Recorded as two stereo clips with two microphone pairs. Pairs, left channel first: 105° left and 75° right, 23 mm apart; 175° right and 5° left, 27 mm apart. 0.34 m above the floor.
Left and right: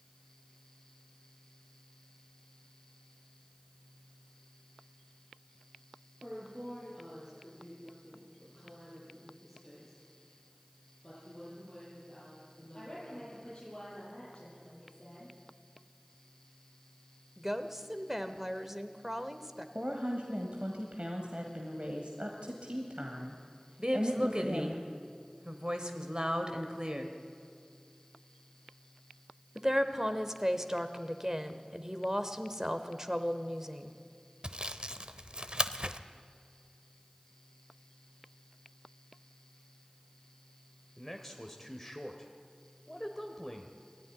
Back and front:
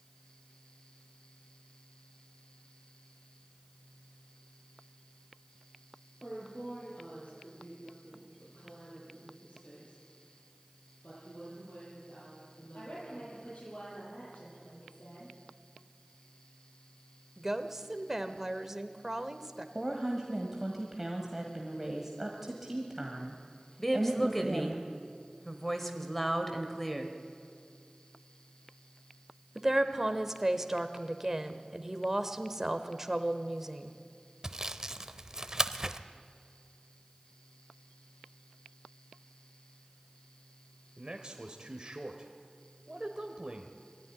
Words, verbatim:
For a boy, Oz could be looking for calamity with his face, but he went away without another. I reckon I could put you wise on that, gentleman, he said. Ghosts and vampires and crawling specters. Four hundred and twenty pounds had been raised up to tea time. Bibbs, look at me. Her voice was loud and clear. But thereupon his face darkened again, and he lost himself in troubled musing. The next was too short. What a dumpling!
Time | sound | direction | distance
6.2 | a woman speaking | 140° right | 8 m
12.8 | a woman speaking | 165° left | 9 m
17.4 | a woman speaking | 30° right | 1.0 m
19.8 | a woman speaking | 70° right | 1.7 m
23.8 | a woman speaking | 100° right | 1.6 m
29.6 | a woman speaking | 45° right | 1.1 m
34.4 | sawing | 50° right | 0.7 m
41.0 | a man speaking | 30° left | 1.2 m